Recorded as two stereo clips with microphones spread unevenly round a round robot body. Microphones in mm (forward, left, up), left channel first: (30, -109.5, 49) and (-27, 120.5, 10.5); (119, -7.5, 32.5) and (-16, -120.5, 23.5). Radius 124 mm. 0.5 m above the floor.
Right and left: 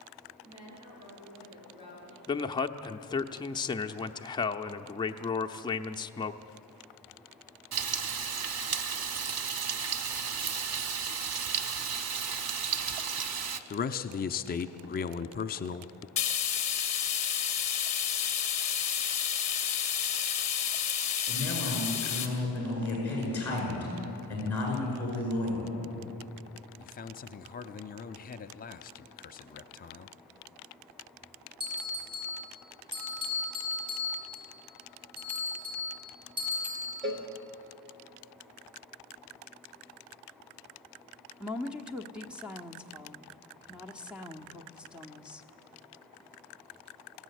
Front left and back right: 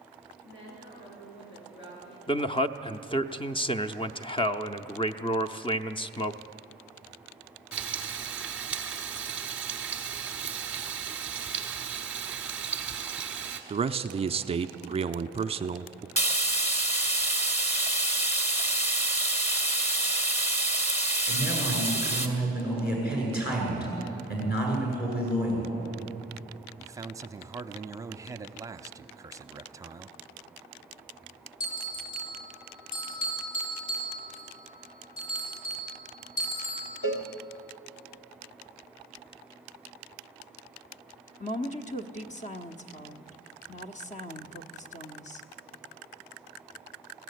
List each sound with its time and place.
0.4 s a woman speaking: 35° left, 8.5 m
2.3 s a man speaking: 5° right, 0.7 m
7.7 s frying: 135° left, 0.8 m
13.7 s a man speaking: 120° right, 0.8 m
16.2 s frying: 10° right, 2 m
21.3 s a man speaking: 5° left, 8.5 m
26.8 s a man speaking: 100° right, 0.9 m
31.6 s a bell: 35° left, 6.5 m
37.0 s a cowbell: 10° left, 2 m
41.4 s a woman speaking: 35° left, 1.1 m